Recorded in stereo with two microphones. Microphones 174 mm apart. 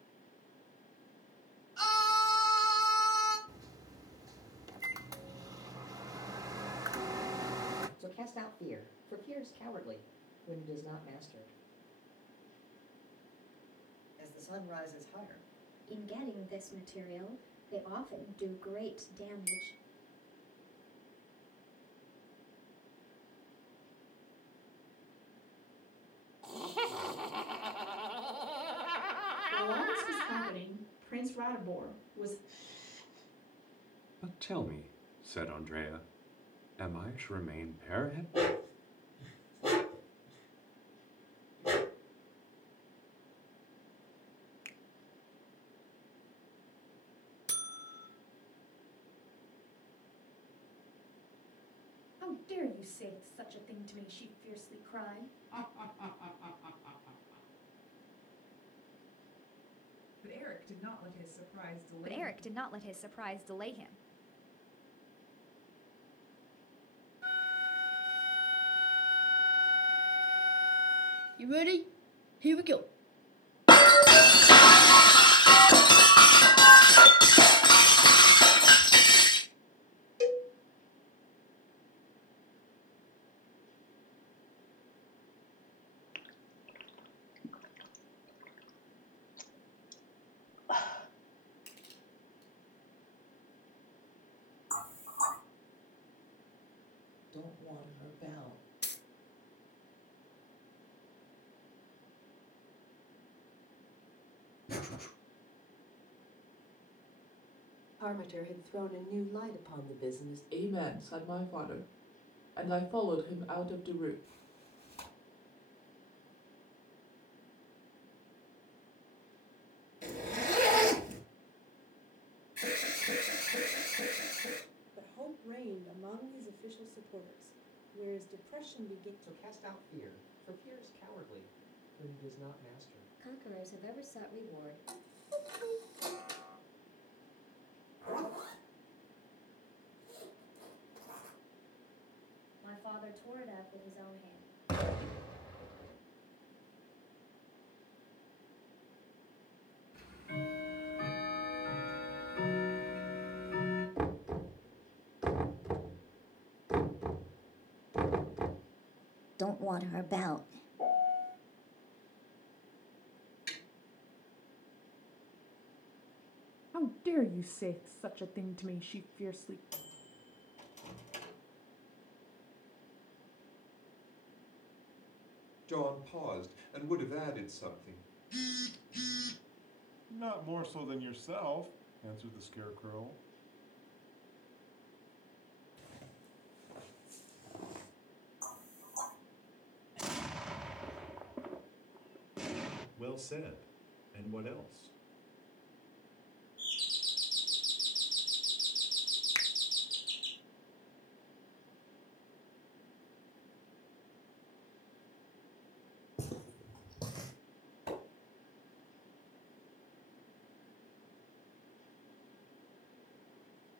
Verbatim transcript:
So cast out fear, for fear is cowardly when it is not mastered. As the sun rises higher. In getting this material, they often do great damage. While all this was happening, Prince Ratibor was... But tell me, said Andrea, am I to remain Perehead? How dare you say such a thing to me, she fiercely cried. But Eric did not let his surprise delay But Eric him. did not let his surprise delay him. You ready? Here we go. Don't want to rebel. Parmiter had thrown a new light upon the business. Amen, said my father, and I followed him out of the room. But hope reigned among his official supporters, whereas depression began to cast out fear, for fear is cowardly when it is not mastered. Conquerors have ever sought reward. My father tore it up with his own hand. Don't want her about. How dare you say such a thing to me, she fiercely... John paused and would have added something. Not more so than yourself, answered the Scarecrow. Well said. And what else?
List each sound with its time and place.
1.8 s a scream: 20° left (ahead or behind), 3.5 m
3.5 s a microwave: 20° right (ahead or behind), 0.6 m
8.0 s a man speaking: 40° left (ahead or behind), 1.6 m
14.2 s a man speaking: 65° left (ahead or behind), 3 m
15.9 s a woman speaking: 60° left (ahead or behind), 6 m
19.5 s a bell: 65° left (ahead or behind), 2 m
26.4 s laughter: 5° right (ahead or behind), 1.3 m
29.5 s a woman speaking: 60° left (ahead or behind), 2.5 m
32.5 s a camera shutter: 20° left (ahead or behind), 4 m
34.2 s a man speaking: 10° left (ahead or behind), 1.3 m
38.3 s a dog barking: 35° left (ahead or behind), 6 m
44.6 s a finger snap: 15° left (ahead or behind), 0.6 m
47.5 s a buzzer: 80° left, 0.8 m
52.2 s a woman speaking: 80° left, 3.5 m
55.5 s laughter: 25° left (ahead or behind), 5.5 m
60.2 s a woman speaking: 80° left, 3.5 m
62.0 s a woman speaking: 5° left (ahead or behind), 0.6 m
67.2 s a flute: 80° left, 3 m
71.4 s a child speaking: 70° right (ahead or behind), 0.6 m
73.7 s breaking glass: 25° left (ahead or behind), 0.5 m
80.2 s a cowbell: 20° right (ahead or behind), 2 m
86.2 s a gasp: 50° left (ahead or behind), 0.7 m
91.7 s crushing: 70° left (ahead or behind), 3.5 m
94.7 s knocking: 70° left (ahead or behind), 4 m
97.3 s a woman speaking: 55° left (ahead or behind), 4 m
98.8 s a dropped coin: 80° left, 0.6 m
104.7 s breathing: 60° left (ahead or behind), 2 m
108.0 s a woman speaking: 30° left (ahead or behind), 2.5 m
110.5 s a woman speaking: 30° left (ahead or behind), 1.8 m
114.2 s tearing paper: 35° left (ahead or behind), 4 m
120.0 s a zipper: 50° left (ahead or behind), 4 m
122.6 s an alarm: 50° left (ahead or behind), 4 m
125.0 s a woman speaking: 30° right (ahead or behind), 2.5 m
129.2 s a man speaking: 45° left (ahead or behind), 4.5 m
133.2 s a woman speaking: 70° left (ahead or behind), 1.5 m
134.9 s a chime: 20° right (ahead or behind), 1.3 m
138.0 s a zipper: 60° left (ahead or behind), 3.5 m
142.6 s a woman speaking: 55° left (ahead or behind), 3 m
144.7 s an explosion: 25° left (ahead or behind), 1.6 m
149.9 s ticking: 60° left (ahead or behind), 3.5 m
154.0 s knocking: 5° right (ahead or behind), 1.3 m
159.4 s a woman speaking: 15° left (ahead or behind), 0.8 m
160.8 s a piano: 55° left (ahead or behind), 6 m
163.5 s tapping: 70° left (ahead or behind), 3.5 m
166.7 s a woman speaking: 10° left (ahead or behind), 0.5 m
169.7 s a microwave: 45° left (ahead or behind), 1.0 m
175.7 s a woman speaking: 40° left (ahead or behind), 2.5 m
178.3 s a phone buzzing: 60° left (ahead or behind), 1.3 m
180.1 s a man speaking: 35° right (ahead or behind), 1.1 m
185.8 s footsteps: 70° left (ahead or behind), 4 m; by 187.9 s 50° left (ahead or behind), 2.5 m
188.4 s knocking: 85° left, 2 m
190.0 s an explosion: 5° right (ahead or behind), 0.6 m
193.0 s a man speaking: centre (ahead or behind), 2.5 m
196.6 s a doorbell: 55° left (ahead or behind), 3.5 m
199.3 s a finger snap: 20° left (ahead or behind), 0.8 m
206.2 s footsteps: 40° left (ahead or behind), 1.4 m; by 207.3 s 20° left (ahead or behind), 1.7 m
207.9 s a splash: 70° left (ahead or behind), 5.5 m